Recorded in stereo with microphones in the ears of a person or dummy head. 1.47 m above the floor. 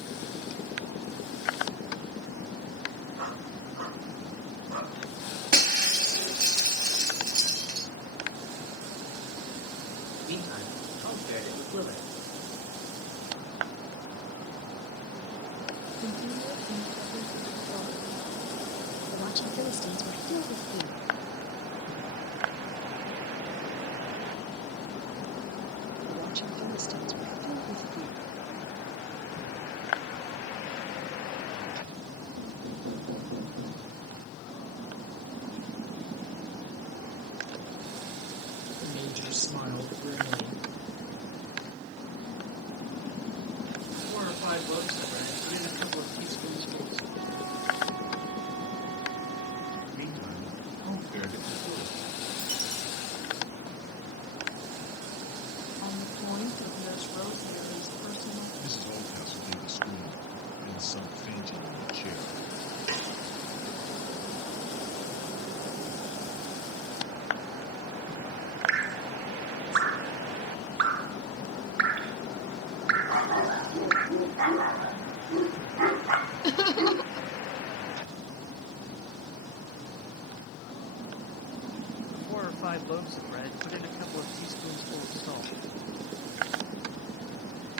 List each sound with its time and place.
3.2 s a dog barking: 70° right (ahead or behind), 5 m
5.5 s breaking glass: 50° right (ahead or behind), 2.5 m
10.3 s a man speaking: 80° right, 4 m
16.0 s a woman speaking: 25° right (ahead or behind), 1.1 m
19.1 s a woman speaking: 60° left (ahead or behind), 0.8 m
26.1 s a woman speaking: 55° right (ahead or behind), 1.0 m
32.4 s knocking: 80° right, 6.5 m
38.8 s a woman speaking: 70° right (ahead or behind), 3.5 m
43.9 s a man speaking: 75° right (ahead or behind), 4 m
47.1 s a flute: 90° right, 2.5 m
50.0 s a man speaking: 50° right (ahead or behind), 2.5 m
52.4 s a dropped coin: 70° right (ahead or behind), 4 m
55.8 s a woman speaking: 75° left (ahead or behind), 1.1 m
58.6 s a man speaking: 55° left (ahead or behind), 0.7 m
62.9 s a snare drum: 70° right (ahead or behind), 3.5 m
68.7 s dripping: 50° right (ahead or behind), 0.5 m
73.1 s a dog barking: 75° right (ahead or behind), 4 m
76.4 s laughter: 20° left (ahead or behind), 0.5 m
82.1 s a man speaking: 50° left (ahead or behind), 0.6 m